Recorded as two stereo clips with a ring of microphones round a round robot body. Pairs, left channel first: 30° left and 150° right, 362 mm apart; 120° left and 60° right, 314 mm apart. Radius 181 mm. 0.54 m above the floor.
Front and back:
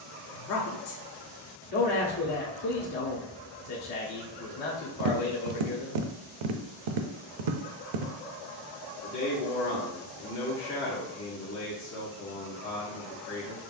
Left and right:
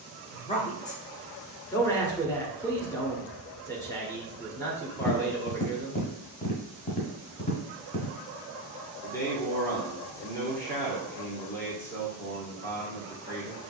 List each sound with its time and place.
0.3 s a woman speaking: 60° left, 0.9 m
1.7 s a man speaking: 40° left, 1.0 m
5.0 s tapping: 170° right, 0.6 m
9.0 s a man speaking: 70° left, 1.2 m